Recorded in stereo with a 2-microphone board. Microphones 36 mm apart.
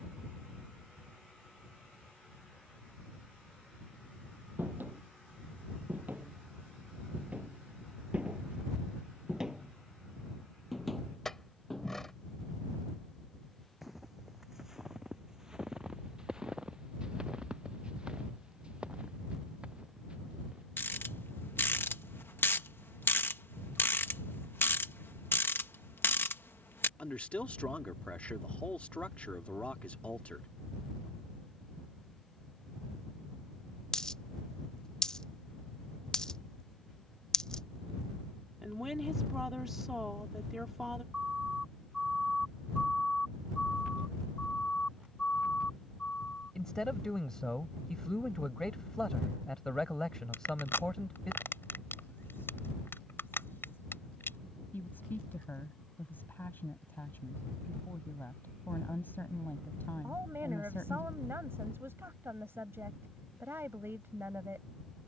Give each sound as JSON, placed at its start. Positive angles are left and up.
{"t": 4.6, "sound": "footsteps", "side_deg": -60}
{"t": 11.2, "sound": "a clink", "side_deg": 10}
{"t": 13.8, "sound": "footsteps", "side_deg": 0}
{"t": 20.8, "sound": "a rattle", "side_deg": 75}
{"t": 27.0, "sound": "a man speaking", "side_deg": 30}
{"t": 33.9, "sound": "a dropped coin", "side_deg": 15}
{"t": 38.6, "sound": "a woman speaking", "side_deg": -5}
{"t": 41.1, "sound": "a siren", "side_deg": -20}
{"t": 46.5, "sound": "a man speaking", "side_deg": 15}
{"t": 50.3, "sound": "crushing", "side_deg": 70}
{"t": 54.7, "sound": "a woman speaking", "side_deg": 60}
{"t": 60.0, "sound": "a woman speaking", "side_deg": -85}